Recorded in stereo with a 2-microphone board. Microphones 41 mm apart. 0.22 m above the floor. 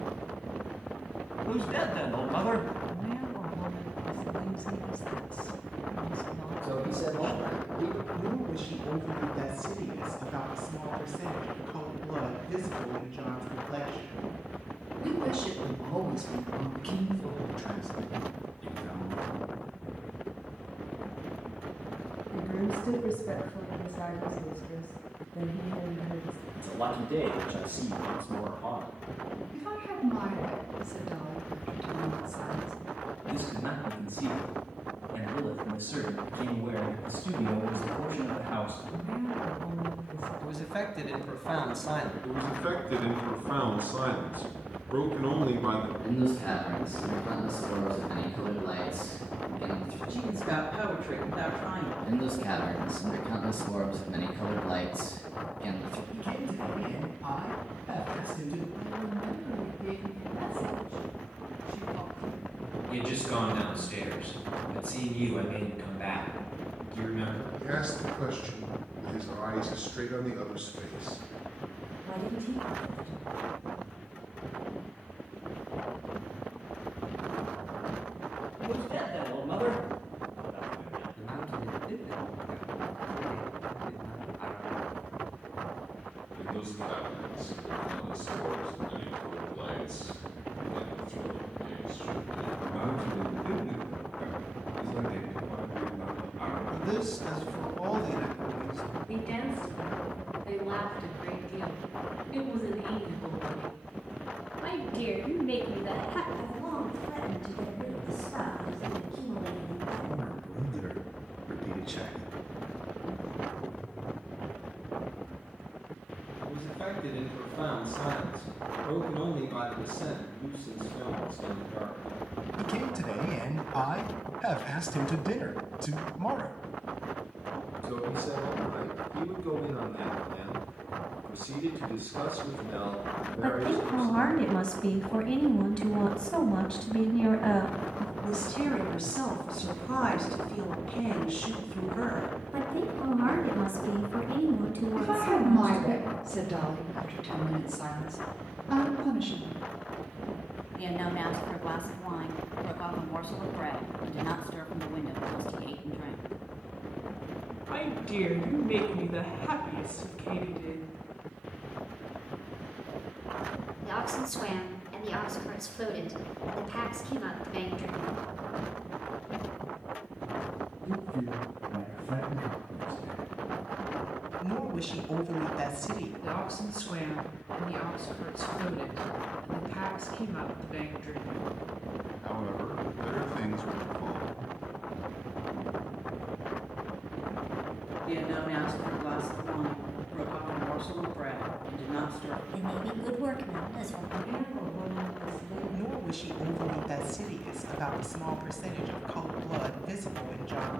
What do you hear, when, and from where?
1.5 s a man speaking: 35° left (ahead or behind), 1.5 m
2.9 s a woman speaking: 30° left (ahead or behind), 1.2 m
6.6 s a man speaking: 60° right (ahead or behind), 3 m
8.1 s a woman speaking: 15° right (ahead or behind), 3 m
15.0 s a woman speaking: 20° right (ahead or behind), 4.5 m
16.8 s a man speaking: 10° left (ahead or behind), 3.5 m
22.3 s a woman speaking: 40° left (ahead or behind), 1.5 m
26.6 s a man speaking: 50° right (ahead or behind), 4.5 m
29.5 s a woman speaking: 20° right (ahead or behind), 2.5 m
33.3 s a man speaking: 60° right (ahead or behind), 6 m
38.9 s a woman speaking: 50° right (ahead or behind), 2.5 m
40.4 s a man speaking: 5° left (ahead or behind), 1.2 m
42.2 s a man speaking: 45° right (ahead or behind), 2 m
46.0 s a man speaking: 25° left (ahead or behind), 3 m
50.1 s a woman speaking: 40° right (ahead or behind), 2.5 m
52.0 s a man speaking: 25° left (ahead or behind), 1.2 m
56.1 s a man speaking: 45° right (ahead or behind), 5 m
58.7 s a woman speaking: 45° right (ahead or behind), 1.8 m
62.9 s a man speaking: 30° left (ahead or behind), 5 m
67.5 s a man speaking: 25° right (ahead or behind), 3 m
72.0 s a woman speaking: 60° right (ahead or behind), 3.5 m
78.7 s a man speaking: 50° right (ahead or behind), 5.5 m
81.2 s a man speaking: 35° left (ahead or behind), 1.9 m
86.3 s a man speaking: 15° left (ahead or behind), 6 m
92.6 s a man speaking: 5° left (ahead or behind), 6 m
96.7 s a man speaking: 10° left (ahead or behind), 1.7 m
99.1 s a woman speaking: 20° left (ahead or behind), 4 m
104.6 s a woman speaking: 30° left (ahead or behind), 2 m
106.4 s a woman speaking: 10° left (ahead or behind), 2.5 m
110.1 s a man speaking: 10° left (ahead or behind), 3.5 m
116.4 s a man speaking: 35° left (ahead or behind), 4.5 m
122.6 s a man speaking: 20° left (ahead or behind), 0.9 m
127.8 s a man speaking: 55° right (ahead or behind), 2.5 m
133.4 s a woman speaking: 25° left (ahead or behind), 1.3 m
138.2 s a woman speaking: 20° left (ahead or behind), 2.5 m
142.5 s a woman speaking: 55° right (ahead or behind), 2.0 m
145.0 s a woman speaking: 15° right (ahead or behind), 4 m
150.8 s a woman speaking: 40° left (ahead or behind), 1.3 m
157.7 s a woman speaking: 30° left (ahead or behind), 1.8 m
163.8 s a woman speaking: 10° left (ahead or behind), 2.5 m
170.8 s a man speaking: 60° right (ahead or behind), 2.5 m
174.4 s a woman speaking: 10° left (ahead or behind), 1.4 m
176.2 s a woman speaking: 25° left (ahead or behind), 2 m
182.2 s a man speaking: 15° left (ahead or behind), 1.2 m
188.1 s a woman speaking: 25° left (ahead or behind), 3 m
192.5 s a woman speaking: 10° right (ahead or behind), 1.1 m
194.1 s a woman speaking: 20° left (ahead or behind), 6 m
195.7 s a woman speaking: centre (ahead or behind), 1.2 m